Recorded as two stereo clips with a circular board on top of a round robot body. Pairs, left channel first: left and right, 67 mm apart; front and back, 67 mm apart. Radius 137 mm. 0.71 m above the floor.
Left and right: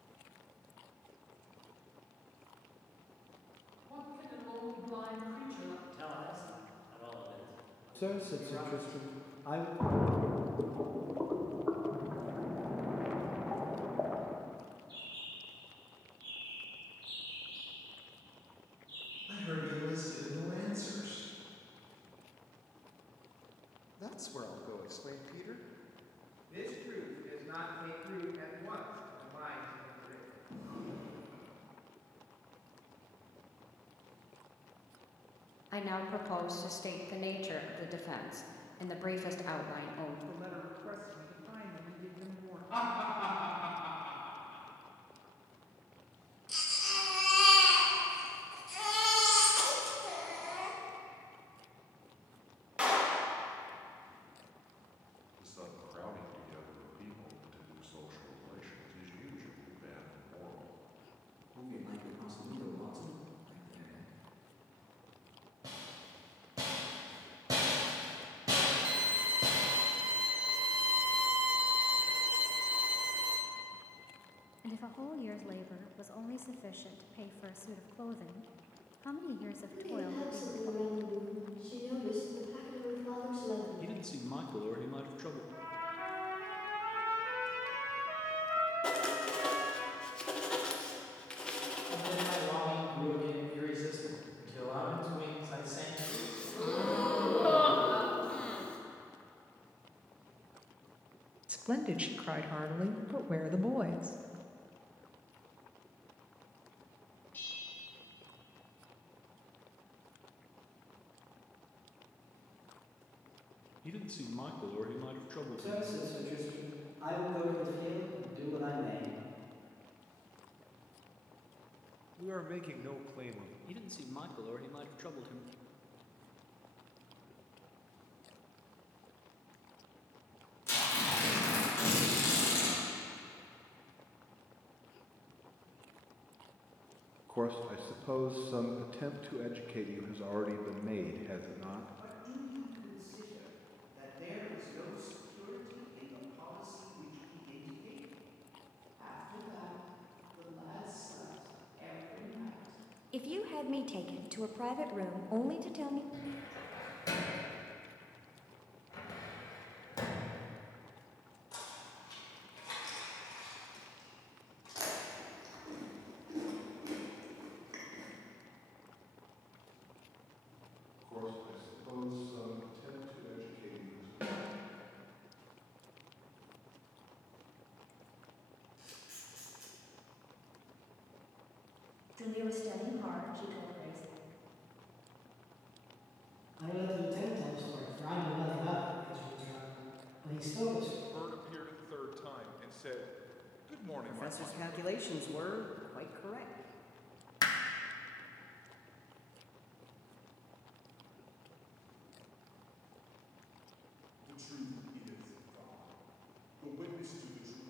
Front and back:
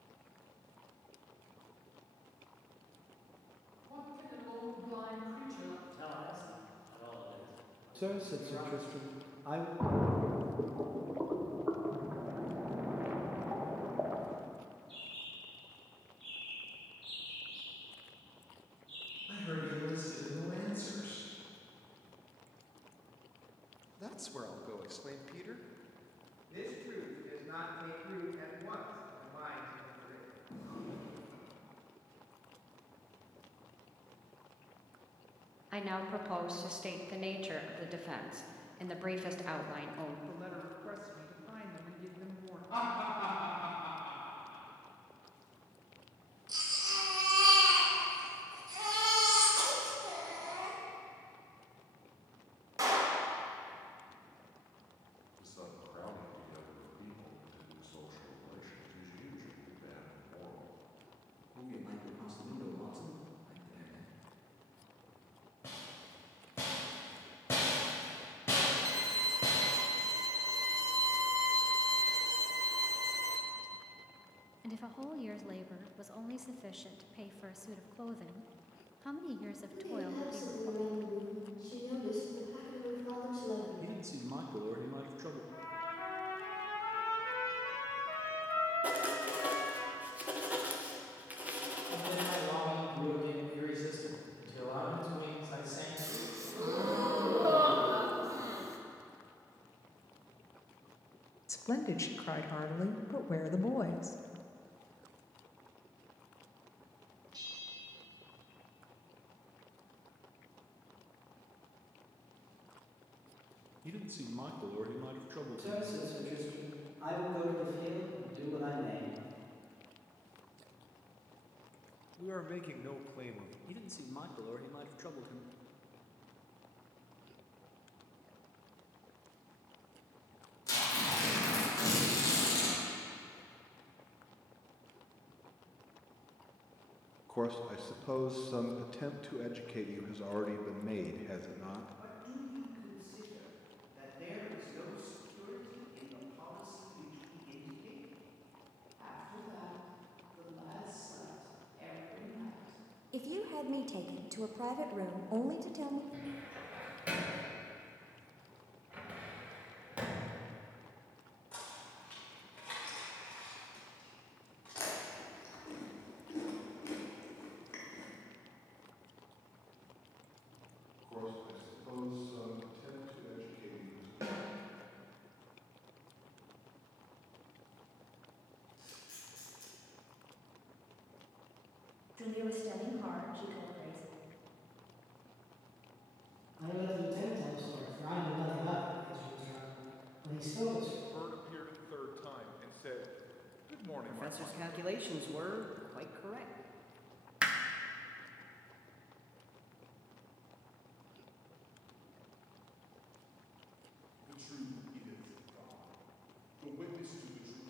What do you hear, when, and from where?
3.9 s a woman speaking: 145° right, 2.5 m
5.8 s a man speaking: 5° right, 1.9 m
8.0 s a man speaking: 125° left, 0.7 m
9.8 s a splash: 155° right, 0.8 m
14.9 s a bird: 90° right, 2.5 m
19.3 s a man speaking: 55° right, 1.8 m
24.0 s a man speaking: 85° left, 0.7 m
26.5 s a man speaking: 145° right, 2.5 m
30.5 s a drawer: 45° right, 1.0 m
35.7 s a woman speaking: 105° left, 0.7 m
40.3 s a woman speaking: 105° right, 0.8 m
42.7 s laughter: straight ahead, 2 m
46.5 s a baby crying: 175° right, 1.4 m
52.8 s a clap: 160° right, 1.3 m
55.4 s a man speaking: 10° right, 1.2 m
61.5 s a man speaking: 100° right, 2 m
65.6 s a rattle: 55° right, 0.6 m
68.8 s a violin: 155° right, 0.7 m
74.6 s a woman speaking: 100° left, 0.5 m
79.7 s a woman speaking: 15° left, 2.5 m
83.8 s a man speaking: 170° left, 0.6 m
85.5 s a trumpet: 40° right, 1.6 m
88.8 s writing: 155° left, 1.0 m
91.9 s a man speaking: straight ahead, 1.9 m
96.0 s a gasp: 165° left, 0.7 m
101.5 s a woman speaking: 20° right, 0.6 m
107.3 s a bell: 155° left, 0.9 m
113.8 s a man speaking: 150° left, 0.6 m
115.6 s a man speaking: 125° right, 2.5 m
122.2 s a man speaking: 40° right, 0.6 m
123.7 s a man speaking: 30° left, 0.6 m
130.7 s tearing paper: 35° left, 1.6 m
137.3 s a man speaking: 70° right, 0.6 m
142.0 s a man speaking: 115° right, 1.6 m
149.0 s a woman speaking: 105° right, 1.5 m
153.1 s a woman speaking: 160° right, 0.6 m
156.1 s a cupboard door: 110° left, 0.9 m
161.5 s knocking: 70° left, 1.8 m
164.8 s chewing: 55° right, 0.8 m
171.0 s a man speaking: 105° right, 2.5 m
174.2 s a snare drum: 150° right, 1.7 m
178.8 s a camera shutter: 5° right, 1.4 m
182.2 s a woman speaking: 125° right, 1.7 m
186.6 s a man speaking: 160° right, 2.0 m
191.0 s a man speaking: 20° left, 0.8 m
194.0 s a man speaking: 125° left, 0.6 m
197.4 s hammering: 105° left, 0.6 m
204.3 s a man speaking: 115° right, 1.8 m